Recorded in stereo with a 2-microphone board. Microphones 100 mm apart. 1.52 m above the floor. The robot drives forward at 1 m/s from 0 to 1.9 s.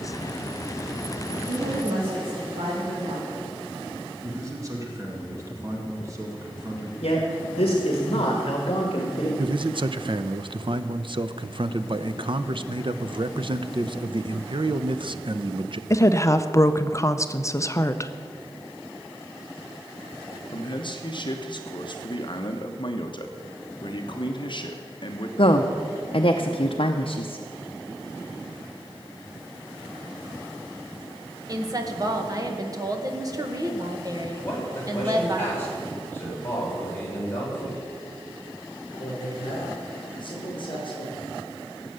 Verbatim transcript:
Yet this is not how God can think. To visit such a family was to find oneself confronted by a Congress made up of representatives of the imperial myths and the legends. It had half broken Constance's heart. From hence he shaped his course for the island of Mayotta, where he cleaned his ship and would go and execute my wishes. In such vault, I have been told that Mister Reed will be buried and led by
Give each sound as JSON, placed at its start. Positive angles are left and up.
{"t": 1.4, "sound": "a woman speaking", "side_deg": -75, "distance_m": 2.5}
{"t": 4.2, "sound": "a man speaking", "side_deg": -30, "distance_m": 2.5}
{"t": 7.0, "sound": "a man speaking", "side_deg": 55, "distance_m": 2.0}
{"t": 9.4, "sound": "a man speaking", "side_deg": -55, "distance_m": 0.7}
{"t": 15.9, "sound": "a woman speaking", "side_deg": 30, "distance_m": 0.6}
{"t": 20.5, "sound": "a man speaking", "side_deg": 50, "distance_m": 1.1}
{"t": 25.4, "sound": "a woman speaking", "side_deg": 60, "distance_m": 0.8}
{"t": 31.5, "sound": "a woman speaking", "side_deg": -35, "distance_m": 1.7}
{"t": 34.5, "sound": "a man speaking", "side_deg": 20, "distance_m": 5.5}
{"t": 38.9, "sound": "a man speaking", "side_deg": 50, "distance_m": 5.5}